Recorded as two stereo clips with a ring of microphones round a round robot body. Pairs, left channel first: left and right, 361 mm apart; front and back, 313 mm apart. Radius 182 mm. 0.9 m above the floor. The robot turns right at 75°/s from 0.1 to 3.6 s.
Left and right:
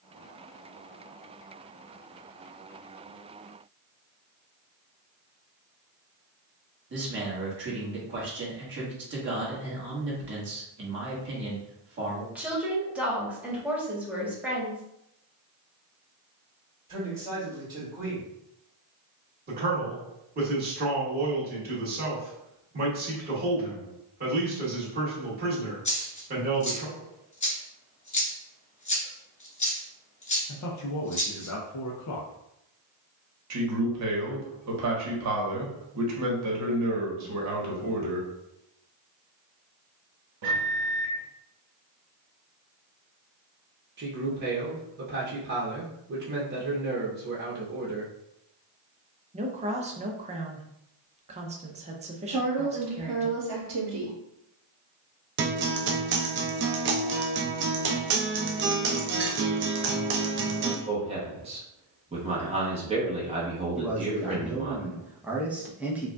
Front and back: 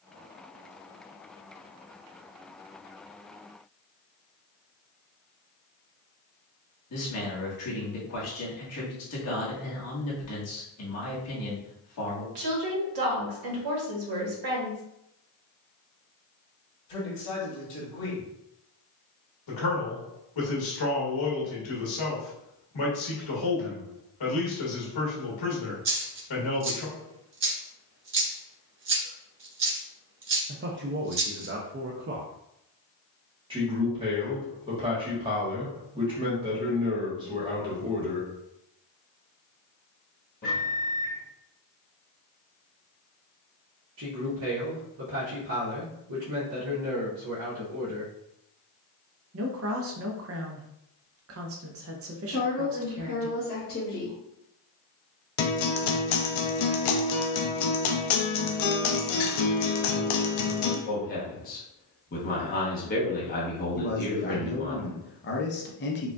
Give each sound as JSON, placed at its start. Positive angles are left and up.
{"t": 6.9, "sound": "a man speaking", "azimuth_deg": -35, "distance_m": 1.4}
{"t": 12.3, "sound": "a woman speaking", "azimuth_deg": -175, "distance_m": 1.3}
{"t": 16.9, "sound": "a man speaking", "azimuth_deg": -15, "distance_m": 1.9}
{"t": 19.5, "sound": "a man speaking", "azimuth_deg": -25, "distance_m": 1.8}
{"t": 25.9, "sound": "a dropped coin", "azimuth_deg": 160, "distance_m": 1.3}
{"t": 30.5, "sound": "a man speaking", "azimuth_deg": 130, "distance_m": 0.6}
{"t": 33.5, "sound": "a man speaking", "azimuth_deg": -110, "distance_m": 1.1}
{"t": 40.4, "sound": "a microwave", "azimuth_deg": -65, "distance_m": 1.2}
{"t": 44.0, "sound": "a man speaking", "azimuth_deg": -145, "distance_m": 0.9}
{"t": 49.3, "sound": "a woman speaking", "azimuth_deg": -155, "distance_m": 0.6}
{"t": 52.3, "sound": "a woman speaking", "azimuth_deg": -65, "distance_m": 1.6}
{"t": 55.4, "sound": "a guitar", "azimuth_deg": -30, "distance_m": 0.5}
{"t": 60.9, "sound": "a man speaking", "azimuth_deg": -30, "distance_m": 0.9}
{"t": 63.8, "sound": "a man speaking", "azimuth_deg": -5, "distance_m": 0.8}